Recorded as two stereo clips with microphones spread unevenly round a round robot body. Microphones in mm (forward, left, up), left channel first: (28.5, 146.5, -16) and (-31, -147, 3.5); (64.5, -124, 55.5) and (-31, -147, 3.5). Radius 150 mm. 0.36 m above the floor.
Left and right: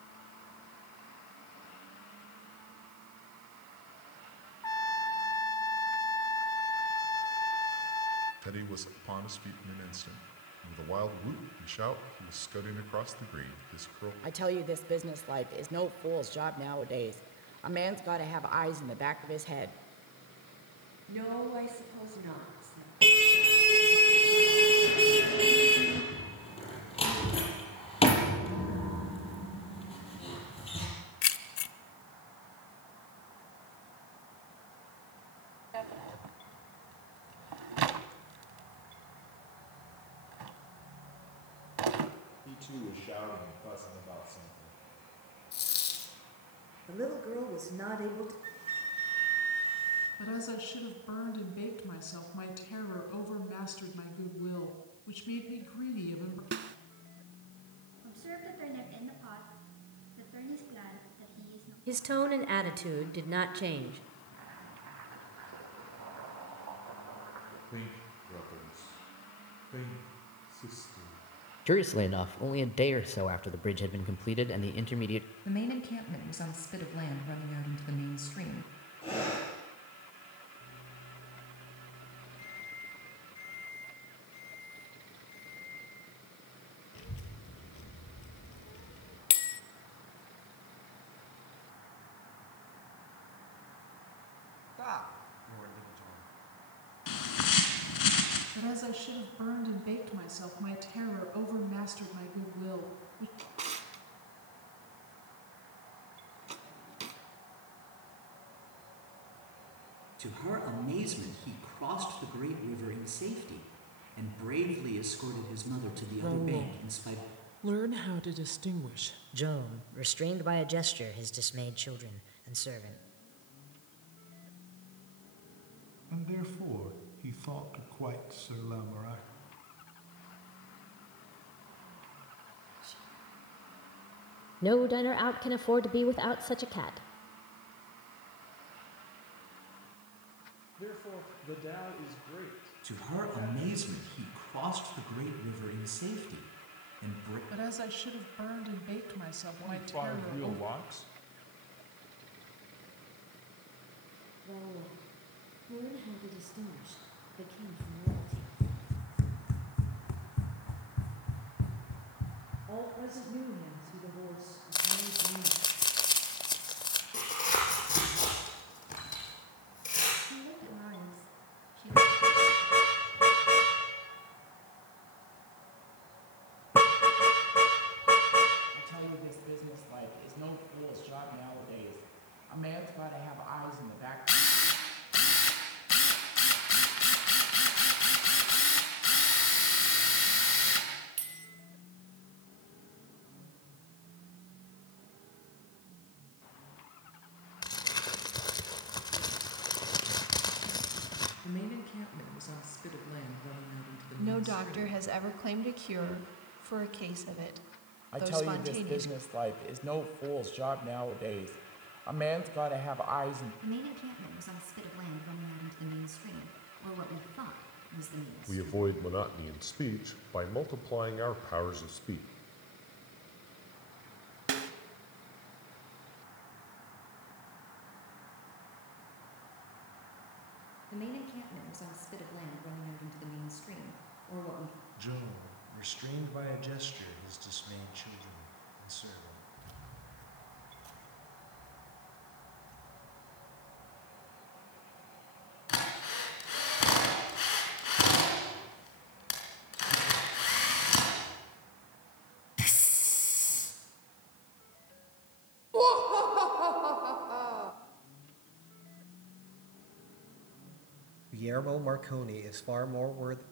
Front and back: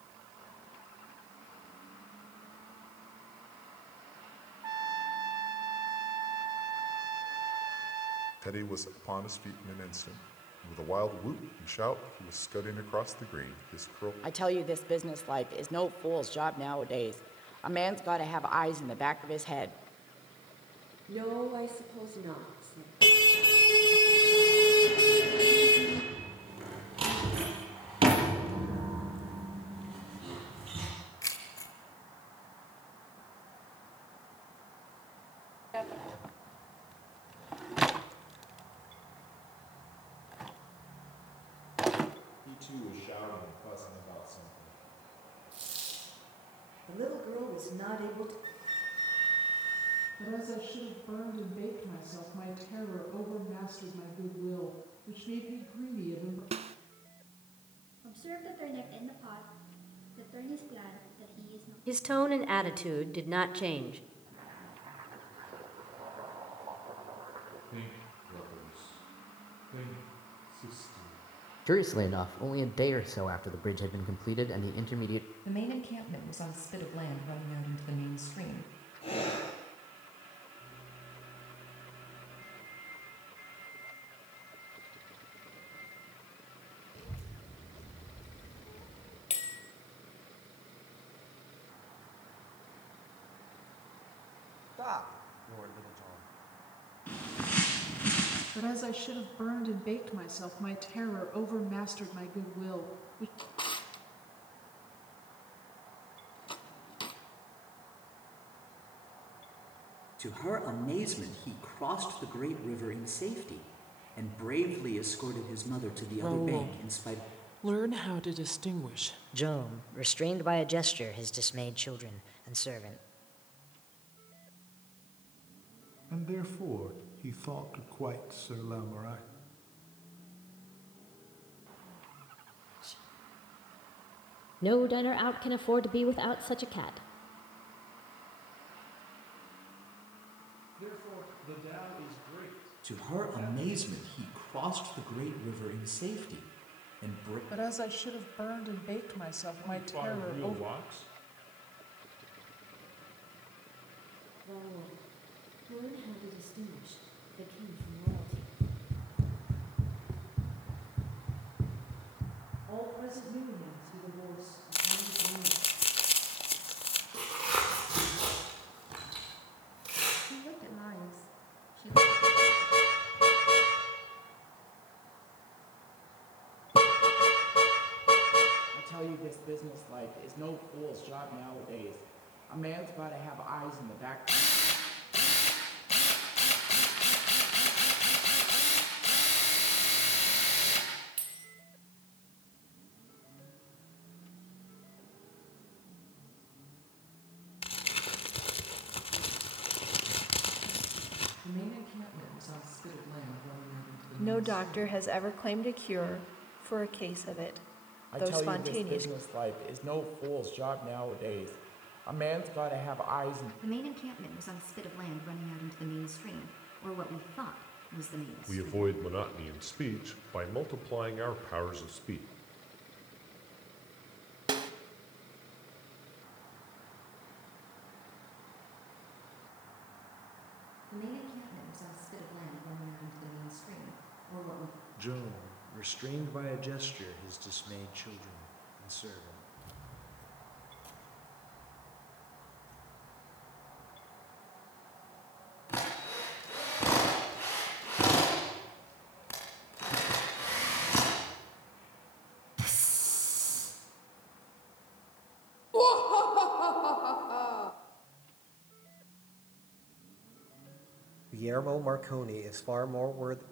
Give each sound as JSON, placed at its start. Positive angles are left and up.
{"t": 4.6, "sound": "a trumpet", "azimuth_deg": 155, "distance_m": 0.7}
{"t": 8.4, "sound": "a man speaking", "azimuth_deg": -65, "distance_m": 1.8}
{"t": 14.2, "sound": "a woman speaking", "azimuth_deg": -125, "distance_m": 1.0}
{"t": 21.1, "sound": "a woman speaking", "azimuth_deg": -130, "distance_m": 6.5}
{"t": 23.0, "sound": "a car horn", "azimuth_deg": -30, "distance_m": 4.5}
{"t": 26.1, "sound": "a door slam", "azimuth_deg": 150, "distance_m": 8.0}
{"t": 31.2, "sound": "keys jangling", "azimuth_deg": 95, "distance_m": 0.8}
{"t": 35.7, "sound": "a drawer", "azimuth_deg": -85, "distance_m": 1.2}
{"t": 42.5, "sound": "a man speaking", "azimuth_deg": 5, "distance_m": 8.0}
{"t": 45.5, "sound": "a dropped coin", "azimuth_deg": 140, "distance_m": 2.5}
{"t": 46.9, "sound": "a woman speaking", "azimuth_deg": 180, "distance_m": 5.5}
{"t": 48.4, "sound": "a flute", "azimuth_deg": -170, "distance_m": 3.5}
{"t": 50.2, "sound": "a woman speaking", "azimuth_deg": 105, "distance_m": 4.5}
{"t": 56.5, "sound": "a snare drum", "azimuth_deg": -160, "distance_m": 1.1}
{"t": 58.0, "sound": "a woman speaking", "azimuth_deg": -140, "distance_m": 4.5}
{"t": 61.9, "sound": "a woman speaking", "azimuth_deg": -145, "distance_m": 1.7}
{"t": 64.3, "sound": "boiling", "azimuth_deg": -145, "distance_m": 8.0}
{"t": 67.7, "sound": "a man speaking", "azimuth_deg": 155, "distance_m": 8.0}
{"t": 71.7, "sound": "a man speaking", "azimuth_deg": 85, "distance_m": 0.9}
{"t": 75.5, "sound": "a woman speaking", "azimuth_deg": 20, "distance_m": 2.0}
{"t": 79.0, "sound": "breathing", "azimuth_deg": 5, "distance_m": 9.5}
{"t": 80.6, "sound": "a microwave", "azimuth_deg": 120, "distance_m": 9.0}
{"t": 87.0, "sound": "a child speaking", "azimuth_deg": 30, "distance_m": 4.0}
{"t": 89.3, "sound": "a bell", "azimuth_deg": 60, "distance_m": 0.6}
{"t": 94.8, "sound": "a man speaking", "azimuth_deg": -140, "distance_m": 3.0}
{"t": 97.1, "sound": "a bird", "azimuth_deg": 100, "distance_m": 2.5}
{"t": 98.5, "sound": "a woman speaking", "azimuth_deg": -75, "distance_m": 4.5}
{"t": 103.4, "sound": "a drawer", "azimuth_deg": -30, "distance_m": 1.5}
{"t": 110.2, "sound": "a man speaking", "azimuth_deg": -60, "distance_m": 5.5}
{"t": 116.2, "sound": "a woman speaking", "azimuth_deg": -135, "distance_m": 1.3}
{"t": 119.3, "sound": "a man speaking", "azimuth_deg": -115, "distance_m": 1.1}
{"t": 126.1, "sound": "a man speaking", "azimuth_deg": -115, "distance_m": 3.5}
{"t": 132.8, "sound": "whispering", "azimuth_deg": -90, "distance_m": 3.5}
{"t": 134.6, "sound": "a woman speaking", "azimuth_deg": 45, "distance_m": 0.8}
{"t": 140.8, "sound": "a man speaking", "azimuth_deg": 155, "distance_m": 5.5}
{"t": 142.8, "sound": "a man speaking", "azimuth_deg": -140, "distance_m": 6.0}
{"t": 147.5, "sound": "a woman speaking", "azimuth_deg": -60, "distance_m": 2.5}
{"t": 149.6, "sound": "a man speaking", "azimuth_deg": 155, "distance_m": 2.5}
{"t": 154.4, "sound": "a woman speaking", "azimuth_deg": -170, "distance_m": 7.0}
{"t": 157.8, "sound": "running footsteps", "azimuth_deg": 165, "distance_m": 1.7}
{"t": 162.7, "sound": "a woman speaking", "azimuth_deg": -170, "distance_m": 7.5}
{"t": 164.7, "sound": "crumpling", "azimuth_deg": 25, "distance_m": 1.5}
{"t": 167.1, "sound": "tearing paper", "azimuth_deg": 145, "distance_m": 6.5}
{"t": 170.2, "sound": "a woman speaking", "azimuth_deg": -55, "distance_m": 6.0}
{"t": 171.9, "sound": "a car horn", "azimuth_deg": -5, "distance_m": 7.5}
{"t": 178.7, "sound": "a woman speaking", "azimuth_deg": -115, "distance_m": 5.0}
{"t": 184.3, "sound": "a drill", "azimuth_deg": 55, "distance_m": 2.0}
{"t": 191.2, "sound": "a bell", "azimuth_deg": -170, "distance_m": 3.5}
{"t": 197.6, "sound": "crumpling", "azimuth_deg": 25, "distance_m": 1.0}
{"t": 201.4, "sound": "a woman speaking", "azimuth_deg": 145, "distance_m": 5.5}
{"t": 204.2, "sound": "a woman speaking", "azimuth_deg": -80, "distance_m": 2.0}
{"t": 208.1, "sound": "a woman speaking", "azimuth_deg": 175, "distance_m": 1.8}
{"t": 213.6, "sound": "a woman speaking", "azimuth_deg": -70, "distance_m": 4.0}
{"t": 218.5, "sound": "a man speaking", "azimuth_deg": 145, "distance_m": 1.5}
{"t": 224.5, "sound": "a snare drum", "azimuth_deg": -155, "distance_m": 1.5}
{"t": 230.9, "sound": "a woman speaking", "azimuth_deg": 150, "distance_m": 5.5}
{"t": 235.0, "sound": "a man speaking", "azimuth_deg": -100, "distance_m": 4.5}
{"t": 239.6, "sound": "keys jangling", "azimuth_deg": -100, "distance_m": 5.5}
{"t": 245.7, "sound": "a drill", "azimuth_deg": 100, "distance_m": 5.0}
{"t": 252.6, "sound": "a hiss", "azimuth_deg": 145, "distance_m": 1.5}
{"t": 255.7, "sound": "laughter", "azimuth_deg": -30, "distance_m": 0.9}
{"t": 261.3, "sound": "a man speaking", "azimuth_deg": -155, "distance_m": 1.3}